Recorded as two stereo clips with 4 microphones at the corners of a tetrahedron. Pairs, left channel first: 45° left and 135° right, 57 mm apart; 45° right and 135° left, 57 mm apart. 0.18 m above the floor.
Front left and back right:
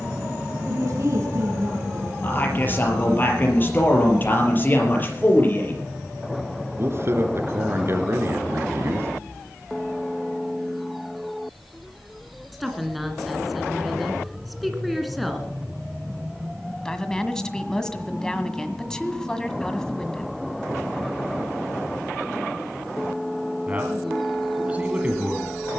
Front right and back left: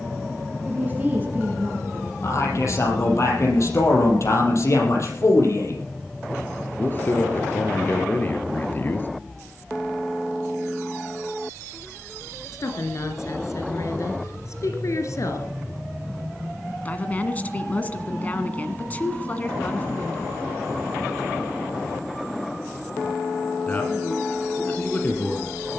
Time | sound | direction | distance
0.7 | a woman speaking | 160° right | 5.5 m
2.2 | a man speaking | 10° right | 4.5 m
6.8 | a man speaking | 95° right | 2.5 m
12.5 | a woman speaking | 45° right | 1.9 m
16.9 | a woman speaking | 20° right | 1.6 m
23.7 | a man speaking | 85° right | 2 m